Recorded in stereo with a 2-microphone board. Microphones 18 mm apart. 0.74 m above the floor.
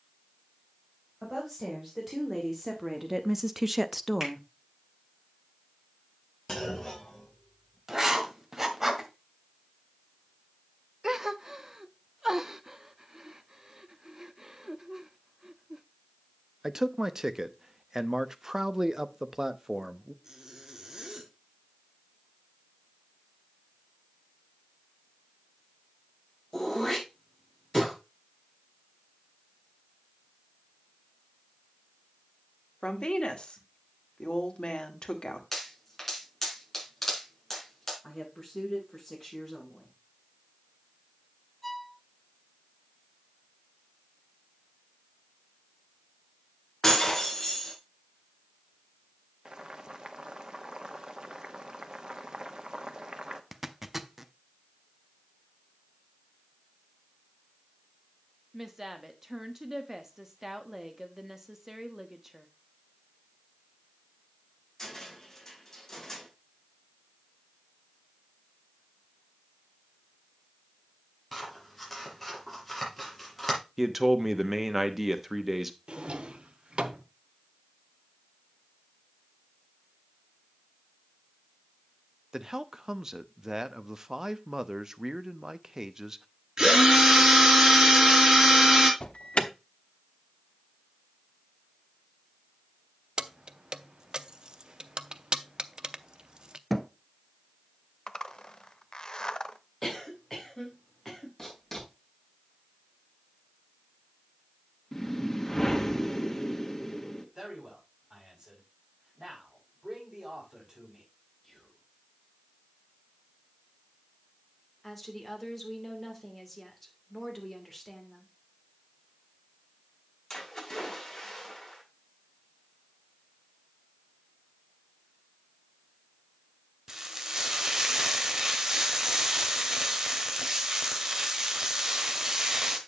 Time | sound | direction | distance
1.2 | a woman speaking | 15° right (ahead or behind) | 3.5 m
4.2 | a finger snap | 20° right (ahead or behind) | 7 m
6.5 | a clunk | 20° left (ahead or behind) | 4 m
7.9 | writing | 25° right (ahead or behind) | 1.7 m
11.0 | a gasp | 30° right (ahead or behind) | 0.7 m
16.6 | a man speaking | 30° right (ahead or behind) | 0.6 m
20.2 | a zipper | 40° right (ahead or behind) | 1.9 m
26.5 | throat clearing | 10° left (ahead or behind) | 4.5 m
32.8 | a woman speaking | 65° left (ahead or behind) | 1.9 m
35.5 | a pop | 10° left (ahead or behind) | 5 m
38.0 | a woman speaking | 10° left (ahead or behind) | 6 m
41.6 | a violin | 5° right (ahead or behind) | 4 m
46.8 | breaking glass | 25° left (ahead or behind) | 3.5 m
49.5 | boiling | 45° right (ahead or behind) | 1.1 m
53.5 | a zipper | 10° right (ahead or behind) | 0.6 m
58.5 | a woman speaking | 25° right (ahead or behind) | 1.2 m
64.8 | a cupboard door | 20° left (ahead or behind) | 4.5 m
71.3 | scissors | centre (ahead or behind) | 5 m
73.8 | a man speaking | 10° right (ahead or behind) | 0.9 m
75.9 | a drawer | 75° right (ahead or behind) | 0.9 m
82.3 | a man speaking | 30° right (ahead or behind) | 0.7 m
86.6 | a drill | 40° right (ahead or behind) | 5 m
89.0 | an alarm | 75° left (ahead or behind) | 1.0 m
93.2 | keys jangling | 45° right (ahead or behind) | 0.6 m
96.7 | a thud | 5° left (ahead or behind) | 0.9 m
98.1 | a zipper | 40° left (ahead or behind) | 0.7 m
99.8 | a cough | 5° left (ahead or behind) | 4 m
101.4 | writing | 15° left (ahead or behind) | 6 m
104.9 | a whoosh | 25° left (ahead or behind) | 1.3 m
107.3 | a man speaking | 30° right (ahead or behind) | 6 m
111.4 | whispering | 15° left (ahead or behind) | 4 m
114.8 | a woman speaking | 5° left (ahead or behind) | 2.5 m
120.3 | a splash | 25° left (ahead or behind) | 6 m
126.9 | frying | 35° right (ahead or behind) | 1.7 m